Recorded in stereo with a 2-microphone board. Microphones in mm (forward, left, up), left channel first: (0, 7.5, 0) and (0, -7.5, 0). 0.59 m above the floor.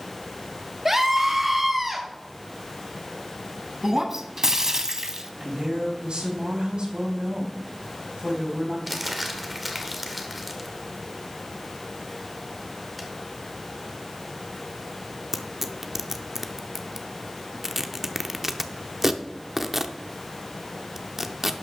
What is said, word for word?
Whoops! And here Mister Morehouse well known, for there were not.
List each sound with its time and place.
0.8 s a scream: 20° right (ahead or behind), 1.3 m; by 2.0 s 10° right (ahead or behind), 1.5 m
3.8 s breaking glass: 30° right (ahead or behind), 1.0 m
5.4 s a woman speaking: 75° right (ahead or behind), 4 m
8.9 s crumpling: 5° right (ahead or behind), 1.5 m
15.3 s tearing paper: 20° right (ahead or behind), 0.8 m